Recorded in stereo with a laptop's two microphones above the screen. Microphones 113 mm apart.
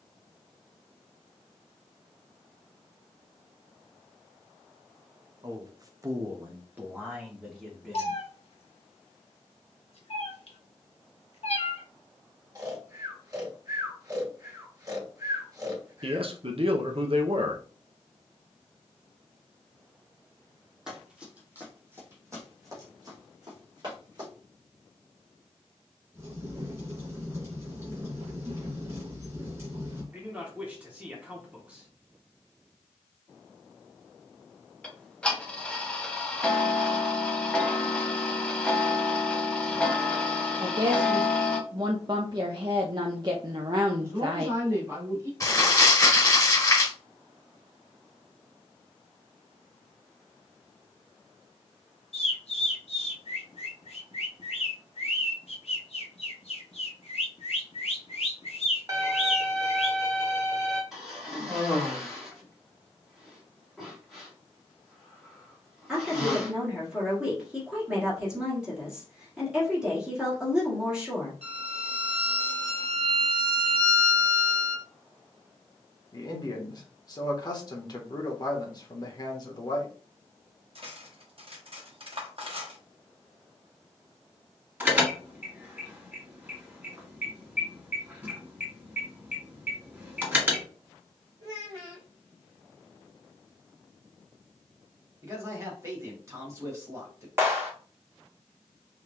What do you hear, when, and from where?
5.4 s a man speaking: 30° right (ahead or behind), 0.6 m; by 8.2 s 5° right (ahead or behind), 1.6 m
7.9 s a cat meowing: 65° left (ahead or behind), 0.7 m
12.6 s snoring: 30° right (ahead or behind), 1.5 m
16.0 s a man speaking: 55° right (ahead or behind), 0.5 m
20.9 s running footsteps: 5° right (ahead or behind), 1.5 m; by 24.3 s 40° right (ahead or behind), 3 m
26.1 s a crack: 25° right (ahead or behind), 2 m
30.1 s a man speaking: 15° right (ahead or behind), 0.9 m
34.8 s ticking: 10° left (ahead or behind), 1.0 m
40.6 s a woman speaking: 40° right (ahead or behind), 0.6 m
44.0 s a woman speaking: 25° right (ahead or behind), 1.5 m
45.4 s crumpling: 30° left (ahead or behind), 1.2 m
52.1 s a bird: 60° left (ahead or behind), 0.8 m
58.9 s a violin: 35° right (ahead or behind), 1.0 m
60.9 s a cough: centre (ahead or behind), 2.0 m
65.9 s a woman speaking: 10° right (ahead or behind), 1.7 m
71.4 s a violin: 70° right (ahead or behind), 1.8 m
76.1 s a man speaking: 35° left (ahead or behind), 1.1 m
80.8 s cutlery clinking: 55° right (ahead or behind), 0.8 m
84.8 s an alarm: 20° right (ahead or behind), 1.6 m
91.4 s a child speaking: 35° right (ahead or behind), 2.5 m
95.2 s a man speaking: 25° right (ahead or behind), 1.4 m
97.4 s a clap: 25° right (ahead or behind), 1.5 m